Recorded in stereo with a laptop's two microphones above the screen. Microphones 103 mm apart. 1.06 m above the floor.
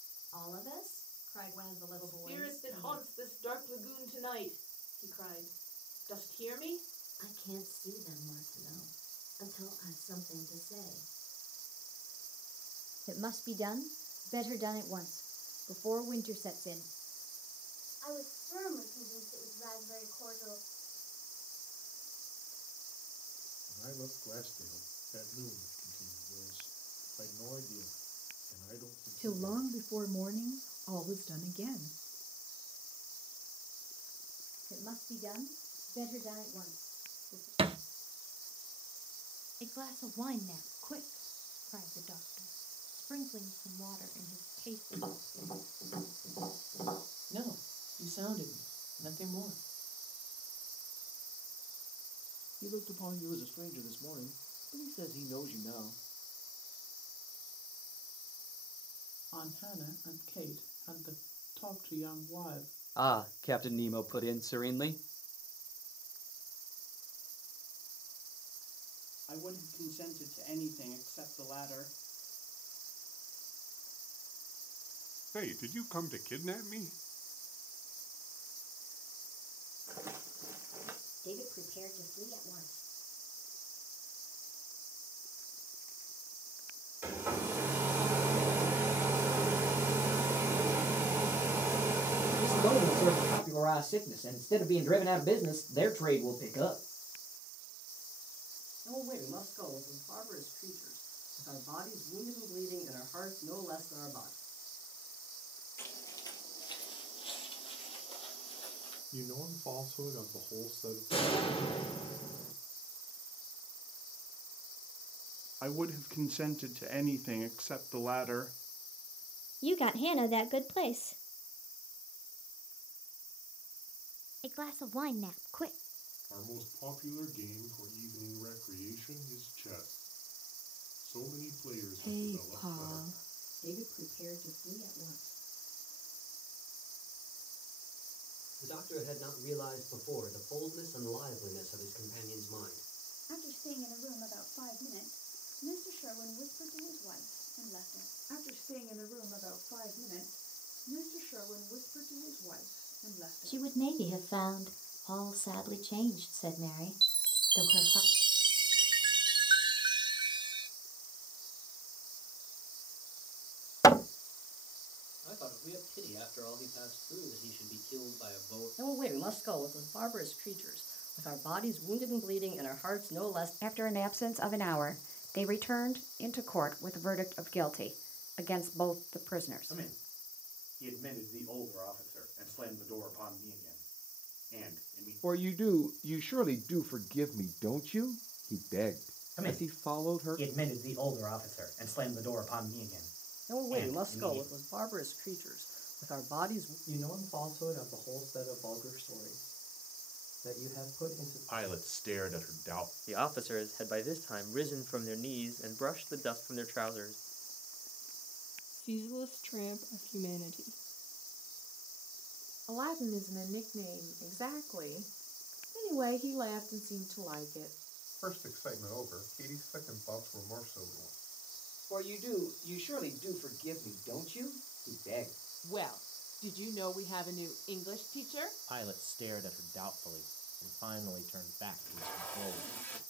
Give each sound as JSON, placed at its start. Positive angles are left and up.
{"t": 0.3, "sound": "a woman speaking", "side_deg": 45, "distance_m": 4.0}
{"t": 2.0, "sound": "a woman speaking", "side_deg": 65, "distance_m": 4.0}
{"t": 7.2, "sound": "a woman speaking", "side_deg": 45, "distance_m": 3.5}
{"t": 13.1, "sound": "a woman speaking", "side_deg": -40, "distance_m": 0.8}
{"t": 18.0, "sound": "a woman speaking", "side_deg": 40, "distance_m": 3.0}
{"t": 23.7, "sound": "a man speaking", "side_deg": 45, "distance_m": 2.0}
{"t": 29.2, "sound": "a woman speaking", "side_deg": -10, "distance_m": 0.9}
{"t": 34.7, "sound": "a woman speaking", "side_deg": -35, "distance_m": 1.1}
{"t": 37.6, "sound": "a thud", "side_deg": -65, "distance_m": 0.9}
{"t": 39.6, "sound": "a woman speaking", "side_deg": -10, "distance_m": 1.5}
{"t": 44.9, "sound": "tapping", "side_deg": 80, "distance_m": 3.5}
{"t": 47.3, "sound": "a woman speaking", "side_deg": -75, "distance_m": 1.9}
{"t": 52.6, "sound": "a man speaking", "side_deg": 80, "distance_m": 1.0}
{"t": 59.3, "sound": "a woman speaking", "side_deg": 50, "distance_m": 1.7}
{"t": 63.0, "sound": "a man speaking", "side_deg": 35, "distance_m": 0.5}
{"t": 69.3, "sound": "a man speaking", "side_deg": 70, "distance_m": 2.0}
{"t": 75.3, "sound": "a man speaking", "side_deg": 15, "distance_m": 0.9}
{"t": 79.9, "sound": "a rattle", "side_deg": -25, "distance_m": 1.2}
{"t": 81.2, "sound": "a woman speaking", "side_deg": 65, "distance_m": 3.0}
{"t": 87.0, "sound": "a hair dryer", "side_deg": -15, "distance_m": 3.0}
{"t": 92.4, "sound": "a man speaking", "side_deg": 40, "distance_m": 1.1}
{"t": 98.8, "sound": "a man speaking", "side_deg": -25, "distance_m": 3.0}
{"t": 105.8, "sound": "footsteps", "side_deg": 25, "distance_m": 1.9}
{"t": 109.1, "sound": "a man speaking", "side_deg": -55, "distance_m": 1.2}
{"t": 111.1, "sound": "a door slam", "side_deg": 65, "distance_m": 2.5}
{"t": 115.6, "sound": "a man speaking", "side_deg": -10, "distance_m": 0.8}
{"t": 119.6, "sound": "a woman speaking", "side_deg": 75, "distance_m": 0.6}
{"t": 124.4, "sound": "a woman speaking", "side_deg": -10, "distance_m": 0.5}
{"t": 126.3, "sound": "a man speaking", "side_deg": 65, "distance_m": 2.5}
{"t": 132.0, "sound": "a woman speaking", "side_deg": -45, "distance_m": 0.8}
{"t": 133.6, "sound": "a woman speaking", "side_deg": 80, "distance_m": 1.5}
{"t": 138.6, "sound": "a man speaking", "side_deg": 85, "distance_m": 3.5}
{"t": 143.3, "sound": "a woman speaking", "side_deg": 55, "distance_m": 1.9}
{"t": 148.3, "sound": "a woman speaking", "side_deg": -10, "distance_m": 1.9}
{"t": 153.4, "sound": "a woman speaking", "side_deg": 45, "distance_m": 1.0}
{"t": 157.0, "sound": "a chime", "side_deg": -45, "distance_m": 0.5}
{"t": 163.8, "sound": "hammering", "side_deg": 35, "distance_m": 0.5}
{"t": 165.2, "sound": "a man speaking", "side_deg": 80, "distance_m": 3.0}
{"t": 168.8, "sound": "a man speaking", "side_deg": 0, "distance_m": 1.5}
{"t": 173.6, "sound": "a woman speaking", "side_deg": 20, "distance_m": 0.6}
{"t": 179.7, "sound": "a man speaking", "side_deg": 0, "distance_m": 2.0}
{"t": 185.2, "sound": "a man speaking", "side_deg": 10, "distance_m": 0.5}
{"t": 189.4, "sound": "a man speaking", "side_deg": 25, "distance_m": 2.5}
{"t": 193.5, "sound": "a man speaking", "side_deg": -30, "distance_m": 0.8}
{"t": 196.9, "sound": "a man speaking", "side_deg": 35, "distance_m": 2.0}
{"t": 201.5, "sound": "a man speaking", "side_deg": 5, "distance_m": 1.0}
{"t": 203.1, "sound": "a man speaking", "side_deg": 5, "distance_m": 0.8}
{"t": 208.8, "sound": "a woman speaking", "side_deg": 80, "distance_m": 0.6}
{"t": 212.7, "sound": "a woman speaking", "side_deg": -35, "distance_m": 1.5}
{"t": 218.2, "sound": "a man speaking", "side_deg": 25, "distance_m": 2.5}
{"t": 221.9, "sound": "a man speaking", "side_deg": 80, "distance_m": 3.0}
{"t": 225.6, "sound": "a woman speaking", "side_deg": 50, "distance_m": 0.8}
{"t": 228.7, "sound": "a man speaking", "side_deg": -55, "distance_m": 0.7}
{"t": 231.8, "sound": "tape being pulled", "side_deg": 20, "distance_m": 1.9}